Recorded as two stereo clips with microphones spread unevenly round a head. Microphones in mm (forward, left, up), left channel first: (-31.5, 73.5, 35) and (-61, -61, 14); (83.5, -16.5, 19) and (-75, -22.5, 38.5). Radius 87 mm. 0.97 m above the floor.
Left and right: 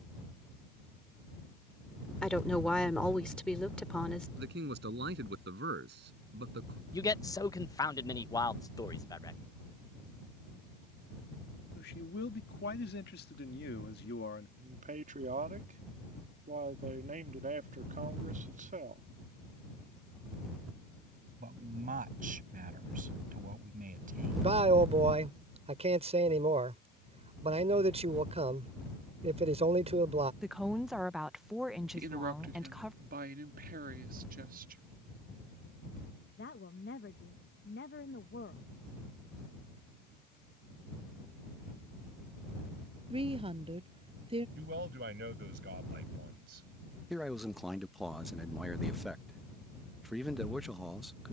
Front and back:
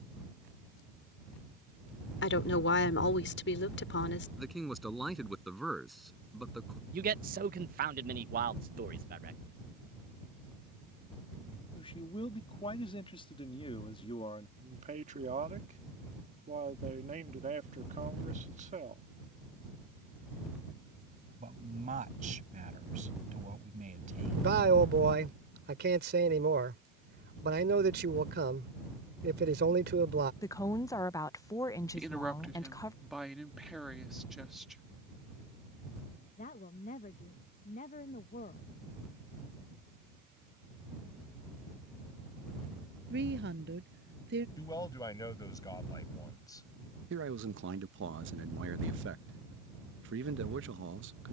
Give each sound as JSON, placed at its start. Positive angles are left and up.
{"t": 2.2, "sound": "a woman speaking", "azimuth_deg": -10}
{"t": 4.4, "sound": "a man speaking", "azimuth_deg": -90}
{"t": 6.9, "sound": "a man speaking", "azimuth_deg": 145}
{"t": 11.8, "sound": "a man speaking", "azimuth_deg": 60}
{"t": 14.6, "sound": "a man speaking", "azimuth_deg": -130}
{"t": 21.4, "sound": "a man speaking", "azimuth_deg": -130}
{"t": 24.4, "sound": "a man speaking", "azimuth_deg": -150}
{"t": 30.4, "sound": "a woman speaking", "azimuth_deg": -35}
{"t": 31.9, "sound": "a woman speaking", "azimuth_deg": -90}
{"t": 36.4, "sound": "a woman speaking", "azimuth_deg": 50}
{"t": 43.1, "sound": "a woman speaking", "azimuth_deg": -155}
{"t": 44.6, "sound": "a man speaking", "azimuth_deg": -70}
{"t": 47.1, "sound": "a man speaking", "azimuth_deg": 170}